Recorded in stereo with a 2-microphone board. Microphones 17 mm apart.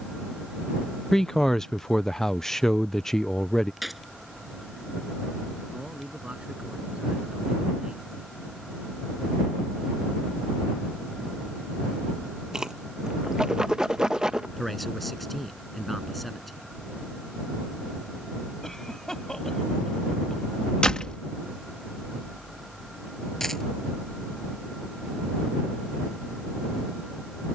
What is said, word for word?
Three cars before the house showed that she already... Oh, leave the box recording. Sorry, I'll leave it blank. Teresa was sixteen and Vampa seventeen.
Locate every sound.
1.1 s a man speaking: 25° left (ahead or behind)
3.8 s a gunshot: 10° right (ahead or behind)
5.7 s a man speaking: 70° right (ahead or behind)
12.5 s a whoosh: 45° right (ahead or behind)
14.6 s a man speaking: 5° left (ahead or behind)
18.6 s a cough: 25° left (ahead or behind)
20.8 s a door slam: 60° left (ahead or behind)
23.4 s a dropped coin: 20° left (ahead or behind)